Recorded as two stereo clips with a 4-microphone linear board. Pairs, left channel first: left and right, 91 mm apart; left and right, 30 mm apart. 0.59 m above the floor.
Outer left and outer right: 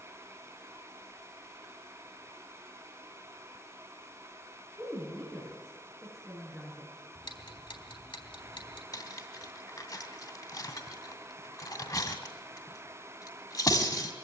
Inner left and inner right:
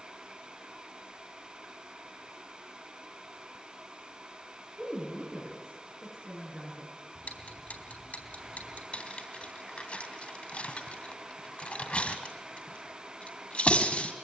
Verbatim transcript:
Two liters, exclaimed Drago.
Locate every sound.
4.8 s a woman speaking: centre (ahead or behind), 7 m
7.2 s ticking: 70° left (ahead or behind), 3.5 m
8.9 s cutlery clinking: 45° left (ahead or behind), 2 m